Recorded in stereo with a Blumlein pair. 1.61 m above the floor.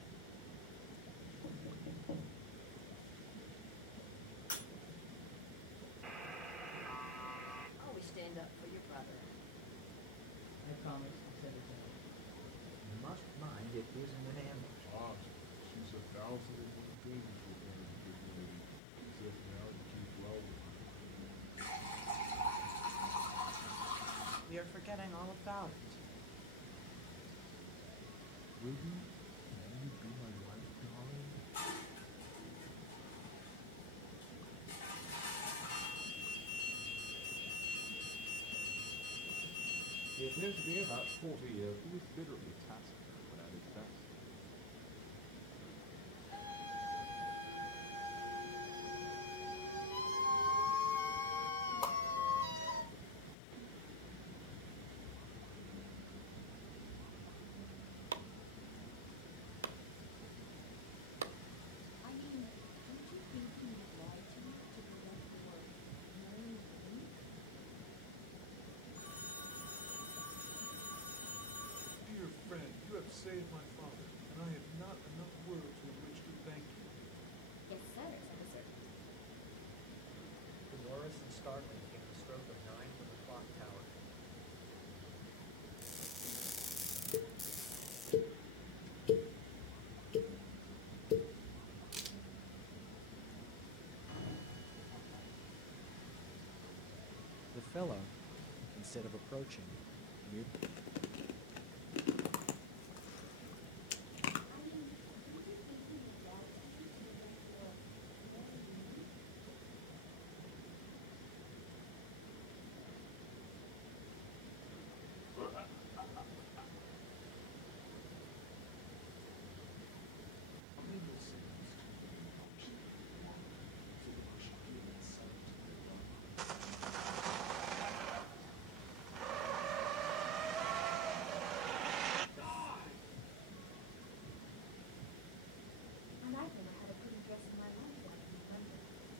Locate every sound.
1.2 s knocking: 60° left, 3 m
4.5 s breaking glass: 70° left, 4 m
6.0 s a buzzer: 5° right, 2 m
7.8 s a woman speaking: 45° left, 2.5 m
10.6 s a man speaking: 60° left, 1.6 m
12.8 s a man speaking: 25° right, 1.4 m
14.8 s a man speaking: 35° left, 1.3 m
21.6 s a running tap: 65° left, 4.5 m
24.5 s a woman speaking: straight ahead, 1.5 m
28.6 s a man speaking: 5° left, 0.8 m
31.3 s dishes clattering: 60° left, 2.5 m
35.7 s an alarm: 50° left, 3 m
40.2 s a man speaking: 30° right, 1.7 m
41.8 s a man speaking: 10° right, 0.7 m
46.3 s a scream: 65° left, 3.5 m
51.8 s a whoosh: 25° left, 2 m
58.1 s chopping: 65° right, 0.7 m
62.0 s a woman speaking: 45° left, 2 m
68.9 s a phone ringing: 65° left, 3.5 m
72.1 s a man speaking: 10° right, 2 m
77.7 s a woman speaking: 60° left, 1.1 m
80.7 s a man speaking: 5° right, 2.5 m
85.8 s crushing: 10° left, 0.8 m
87.1 s a pop: 35° left, 2.5 m
91.9 s a crack: 10° right, 2.0 m
94.1 s a sliding door: 55° left, 3 m
97.5 s a man speaking: 5° right, 0.6 m
100.5 s chewing: 50° left, 0.8 m
104.5 s a woman speaking: 70° left, 4 m
115.4 s laughter: 35° left, 1.0 m
120.8 s a man speaking: 60° left, 2.5 m
126.4 s sawing: 30° right, 0.5 m
132.4 s a shout: 25° left, 2 m
136.2 s a woman speaking: 65° left, 3 m